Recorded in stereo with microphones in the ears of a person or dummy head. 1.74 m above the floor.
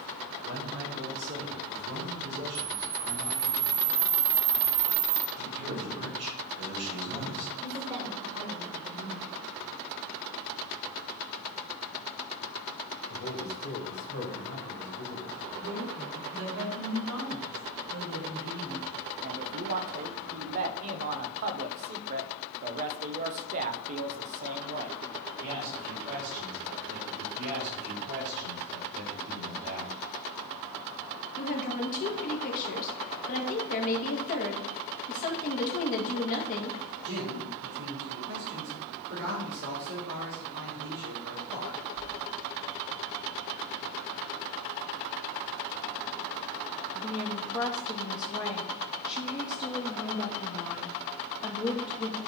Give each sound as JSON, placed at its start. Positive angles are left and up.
{"t": 0.4, "sound": "a man speaking", "side_deg": -75, "distance_m": 5.5}
{"t": 2.5, "sound": "a camera shutter", "side_deg": -75, "distance_m": 1.5}
{"t": 5.4, "sound": "a man speaking", "side_deg": -35, "distance_m": 4.0}
{"t": 7.6, "sound": "a woman speaking", "side_deg": -25, "distance_m": 3.0}
{"t": 13.1, "sound": "a man speaking", "side_deg": 75, "distance_m": 3.0}
{"t": 15.6, "sound": "a woman speaking", "side_deg": -70, "distance_m": 4.5}
{"t": 19.2, "sound": "a man speaking", "side_deg": -40, "distance_m": 0.8}
{"t": 25.4, "sound": "a man speaking", "side_deg": -35, "distance_m": 3.5}
{"t": 27.4, "sound": "a man speaking", "side_deg": -30, "distance_m": 4.0}
{"t": 31.4, "sound": "a woman speaking", "side_deg": 45, "distance_m": 1.8}
{"t": 37.0, "sound": "a man speaking", "side_deg": -75, "distance_m": 5.0}
{"t": 42.0, "sound": "a whoosh", "side_deg": 90, "distance_m": 3.0}
{"t": 47.0, "sound": "a woman speaking", "side_deg": 25, "distance_m": 1.2}